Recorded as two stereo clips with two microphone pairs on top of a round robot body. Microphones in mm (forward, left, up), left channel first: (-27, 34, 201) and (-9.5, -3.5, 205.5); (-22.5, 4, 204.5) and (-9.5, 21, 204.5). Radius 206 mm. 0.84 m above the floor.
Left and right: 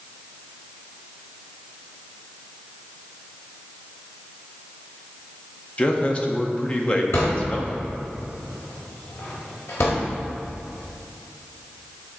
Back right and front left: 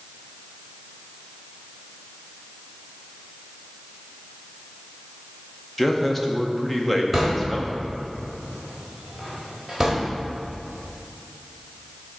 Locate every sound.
5.8 s a man speaking: 155° left, 1.3 m
7.1 s a thud: 130° left, 1.5 m